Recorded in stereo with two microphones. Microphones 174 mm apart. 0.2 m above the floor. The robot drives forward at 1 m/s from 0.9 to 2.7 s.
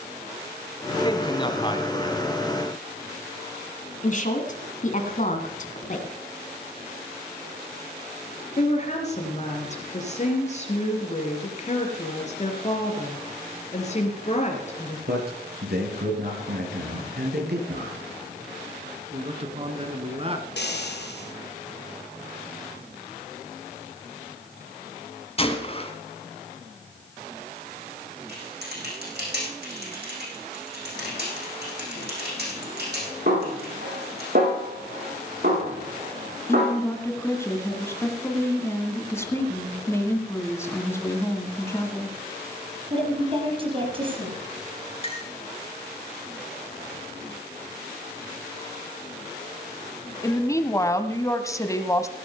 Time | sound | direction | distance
1.0 | a man speaking | 25° left (ahead or behind) | 2 m
4.0 | a woman speaking | 50° left (ahead or behind) | 2 m
8.6 | a woman speaking | 40° left (ahead or behind) | 3.5 m
15.1 | a man speaking | 65° right (ahead or behind) | 4 m
19.1 | a man speaking | 35° right (ahead or behind) | 1.7 m
20.6 | frying | 80° left | 1.8 m
25.4 | a gunshot | 35° left (ahead or behind) | 1.7 m
28.3 | typing on a keyboard | 70° right (ahead or behind) | 6 m
33.3 | a snare drum | 65° right (ahead or behind) | 8 m
36.5 | a woman speaking | 15° left (ahead or behind) | 2 m
42.9 | a woman speaking | 30° right (ahead or behind) | 4.5 m
45.0 | a clink | 35° left (ahead or behind) | 1.8 m
50.2 | a woman speaking | 20° left (ahead or behind) | 1.0 m